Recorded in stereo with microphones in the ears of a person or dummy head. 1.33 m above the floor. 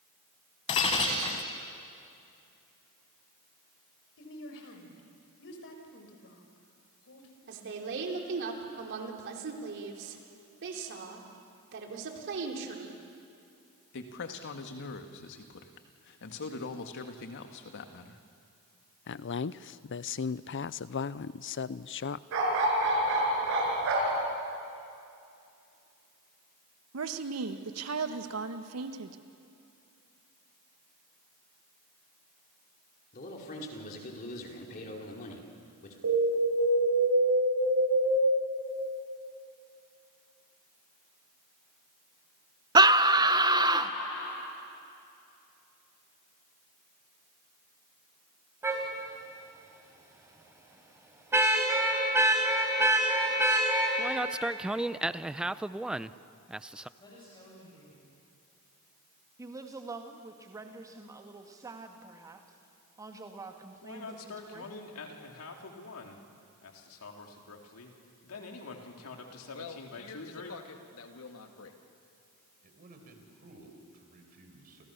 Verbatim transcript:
Give me your hand. Use that pointed rock. As they lay looking up among the pleasant leaves, they saw that it was a plane tree. They pressed on his nerves, as he put it, and so did almost everything else, for that matter. At length, there seemed to pass a violent, sudden shock. Mercy me, the child has gone and fainted. The little Frenchman was a good loser and paid over the money, which... Why not start counting at a half of one? Asked the son. Let us know the meaning. He lives alone, which renders him a little sad, perhaps. Enjolras complained. Why not start counting at a half of one? Asked the sawhorse abruptly. Then anyone can count up to seventeen well, by two. Well, here's the bucket that will not break. It would have been cruel to refuse so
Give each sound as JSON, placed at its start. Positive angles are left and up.
{"t": 0.7, "sound": "breaking glass", "side_deg": 25, "distance_m": 1.8}
{"t": 4.2, "sound": "a woman speaking", "side_deg": 70, "distance_m": 5.5}
{"t": 7.5, "sound": "a woman speaking", "side_deg": -60, "distance_m": 4.5}
{"t": 13.9, "sound": "a woman speaking", "side_deg": 55, "distance_m": 1.8}
{"t": 19.1, "sound": "a man speaking", "side_deg": 55, "distance_m": 0.6}
{"t": 22.3, "sound": "a dog barking", "side_deg": -65, "distance_m": 6.5}
{"t": 26.9, "sound": "a woman speaking", "side_deg": -80, "distance_m": 1.8}
{"t": 33.1, "sound": "a man speaking", "side_deg": 45, "distance_m": 5.0}
{"t": 36.0, "sound": "an alarm", "side_deg": -85, "distance_m": 10.0}
{"t": 42.8, "sound": "a scream", "side_deg": -20, "distance_m": 1.3}
{"t": 48.6, "sound": "a car horn", "side_deg": -15, "distance_m": 4.0}
{"t": 54.0, "sound": "a man speaking", "side_deg": -5, "distance_m": 0.7}
{"t": 57.0, "sound": "a woman speaking", "side_deg": 20, "distance_m": 7.5}
{"t": 59.4, "sound": "a woman speaking", "side_deg": -20, "distance_m": 2.0}
{"t": 63.8, "sound": "a man speaking", "side_deg": 80, "distance_m": 3.5}
{"t": 69.5, "sound": "a man speaking", "side_deg": 75, "distance_m": 3.0}
{"t": 72.6, "sound": "a man speaking", "side_deg": -50, "distance_m": 5.0}